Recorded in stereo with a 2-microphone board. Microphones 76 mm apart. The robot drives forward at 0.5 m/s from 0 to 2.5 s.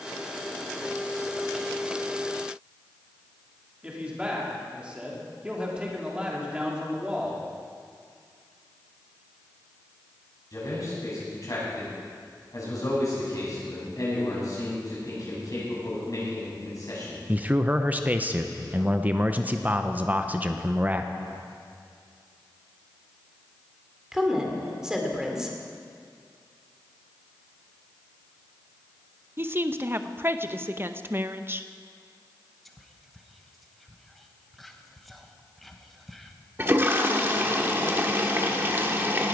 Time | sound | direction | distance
3.8 | a man speaking | 15° right (ahead or behind) | 3 m
10.5 | a man speaking | 50° left (ahead or behind) | 7.5 m
17.3 | a man speaking | 20° right (ahead or behind) | 0.7 m
24.1 | a woman speaking | 10° right (ahead or behind) | 2.5 m
29.4 | a woman speaking | 30° right (ahead or behind) | 0.7 m
32.6 | whispering | centre (ahead or behind) | 1.1 m
36.6 | a toilet flushing | 30° right (ahead or behind) | 1.4 m